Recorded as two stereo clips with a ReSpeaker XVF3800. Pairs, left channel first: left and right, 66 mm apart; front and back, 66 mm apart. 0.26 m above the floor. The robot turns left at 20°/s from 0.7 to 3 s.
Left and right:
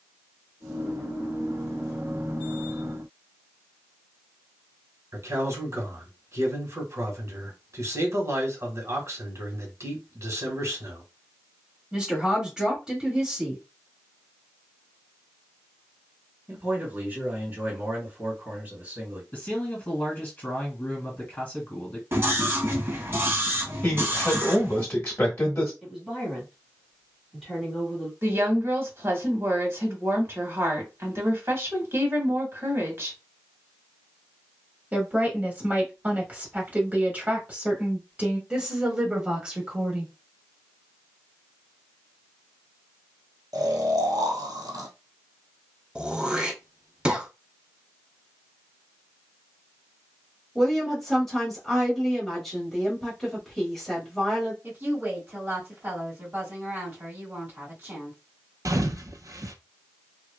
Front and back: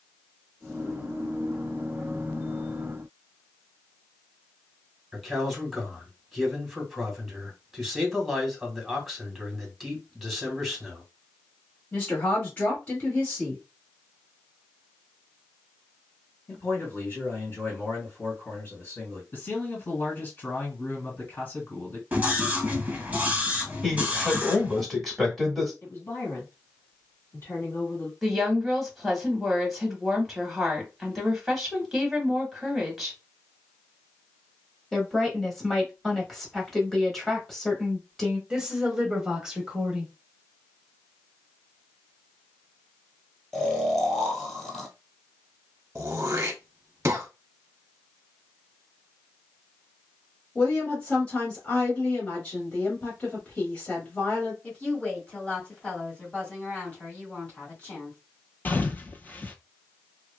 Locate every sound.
5.1 s a man speaking: 90° right, 1.3 m
11.9 s a woman speaking: 25° right, 1.4 m
16.5 s a man speaking: 35° right, 2 m
19.3 s a man speaking: 40° left, 1.8 m
22.1 s a scream: 115° right, 1.2 m
23.8 s a man speaking: 85° left, 1.0 m
25.8 s a woman speaking: 10° right, 1.8 m
28.2 s a woman speaking: 90° right, 1.3 m
34.9 s a woman speaking: 80° right, 1.3 m
38.5 s a woman speaking: 125° right, 0.9 m
43.5 s snoring: 85° right, 1.3 m
46.0 s throat clearing: 160° right, 0.7 m
50.5 s a woman speaking: 10° left, 1.3 m
54.6 s a woman speaking: 55° right, 1.8 m
58.6 s a thud: 65° right, 0.5 m